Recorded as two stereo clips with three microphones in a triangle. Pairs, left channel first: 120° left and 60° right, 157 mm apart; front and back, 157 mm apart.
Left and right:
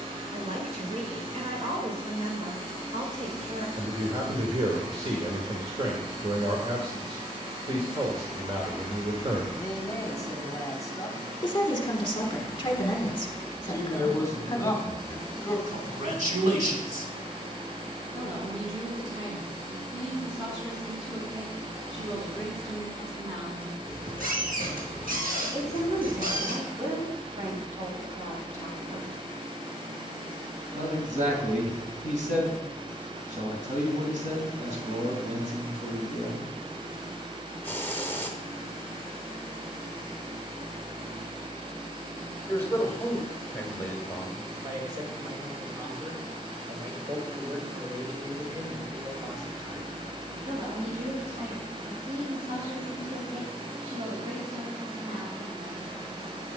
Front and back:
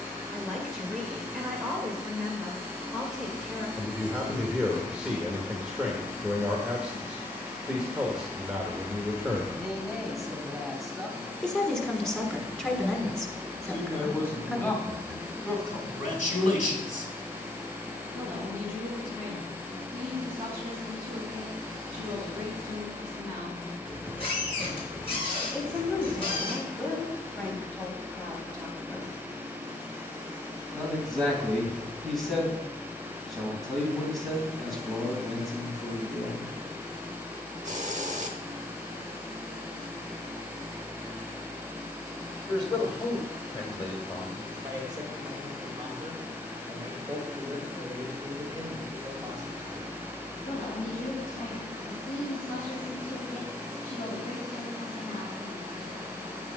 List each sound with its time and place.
0.3 s a woman speaking: 90° right, 1.6 m
3.8 s a man speaking: 95° right, 1.2 m
9.5 s a man speaking: 90° left, 1.4 m
11.4 s a woman speaking: 85° left, 1.4 m
13.6 s a man speaking: 65° left, 1.5 m
15.7 s a man speaking: 30° right, 3 m
18.1 s a woman speaking: 100° right, 4 m
23.9 s a squeak: 50° right, 3.5 m
25.5 s a woman speaking: 85° right, 3.5 m
30.7 s a man speaking: 90° right, 3 m
37.6 s a hiss: 170° right, 1.0 m
42.5 s a man speaking: 50° left, 1.9 m
44.6 s a man speaking: 120° right, 2.5 m
50.5 s a woman speaking: 25° right, 2.5 m